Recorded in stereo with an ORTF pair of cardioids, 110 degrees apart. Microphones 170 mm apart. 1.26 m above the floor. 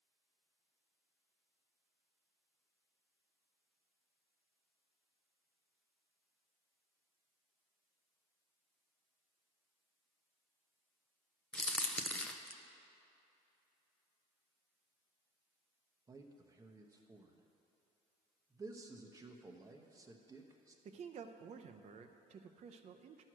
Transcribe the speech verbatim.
Light of Harriet's Ford. This is a cheerful life, said Dick. The King of Ortenburg took a personal interest.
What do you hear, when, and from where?
11.5 s a crack: 10° left, 0.7 m
16.1 s a man speaking: 20° right, 0.9 m
20.9 s a man speaking: 45° right, 0.7 m